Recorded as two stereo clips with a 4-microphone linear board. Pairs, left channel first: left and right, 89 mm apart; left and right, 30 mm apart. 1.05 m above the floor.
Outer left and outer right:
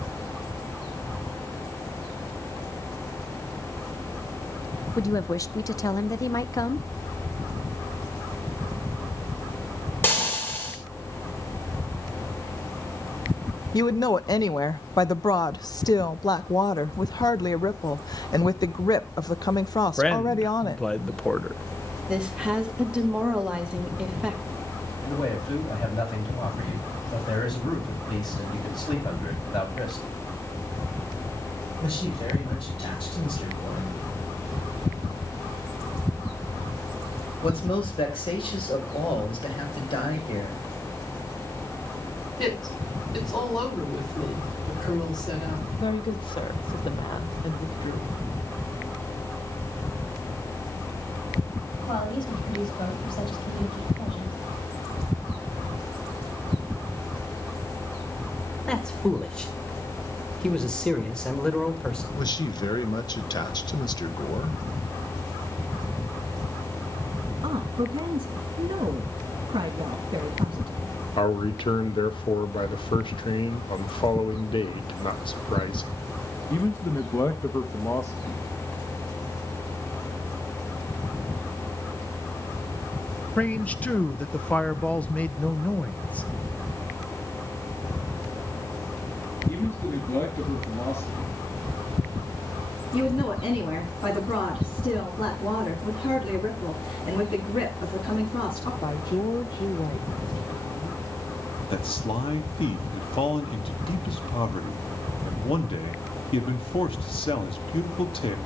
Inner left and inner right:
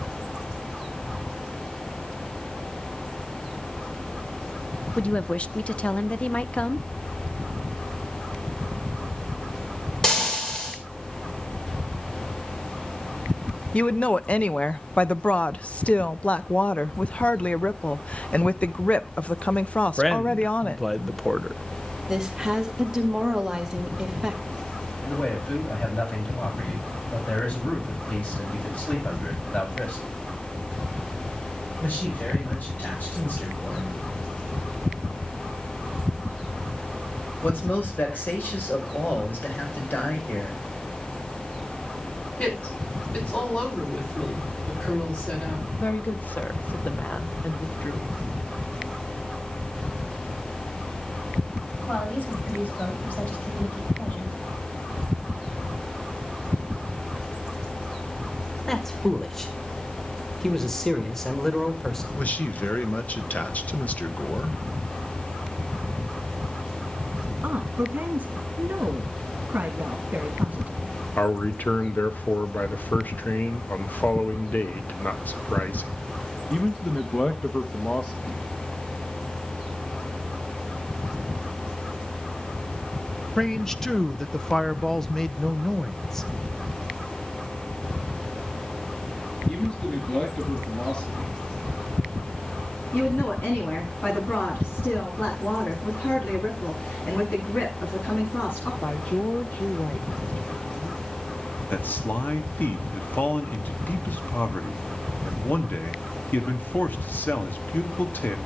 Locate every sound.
5.0 s a woman speaking: 40° left (ahead or behind), 0.5 m
10.0 s frying: 25° left (ahead or behind), 3 m
13.7 s a woman speaking: 45° left (ahead or behind), 0.6 m
20.0 s a man speaking: 10° left (ahead or behind), 0.6 m
22.1 s a woman speaking: 10° right (ahead or behind), 2 m
25.0 s a man speaking: 55° left (ahead or behind), 7.5 m
31.8 s a man speaking: 75° left (ahead or behind), 7 m
37.4 s a man speaking: 80° left, 5 m
42.4 s a woman speaking: 55° left (ahead or behind), 8.5 m
45.8 s a woman speaking: 65° left (ahead or behind), 1.3 m
51.8 s a woman speaking: 65° left (ahead or behind), 5.5 m
58.7 s a man speaking: 10° left (ahead or behind), 1.7 m
62.2 s a man speaking: 55° left (ahead or behind), 1.2 m
67.4 s a woman speaking: 65° right (ahead or behind), 1.6 m
71.2 s a man speaking: 70° left (ahead or behind), 1.2 m
76.5 s a man speaking: 35° left (ahead or behind), 0.9 m
83.4 s a man speaking: 15° left (ahead or behind), 0.8 m
89.5 s a man speaking: 30° left (ahead or behind), 8 m
92.9 s a woman speaking: 75° left (ahead or behind), 8.5 m
98.8 s a woman speaking: 50° left (ahead or behind), 1.0 m
101.7 s a man speaking: 85° left, 1.5 m